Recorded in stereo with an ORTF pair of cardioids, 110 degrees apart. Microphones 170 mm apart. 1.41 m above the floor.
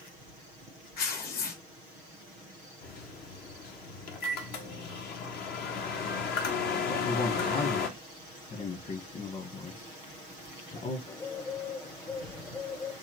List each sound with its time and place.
1.0 s tearing paper: 60° left, 1.8 m
2.8 s a microwave: 70° left, 1.2 m
6.9 s a man speaking: 45° left, 1.6 m
11.1 s a bird: 20° left, 0.8 m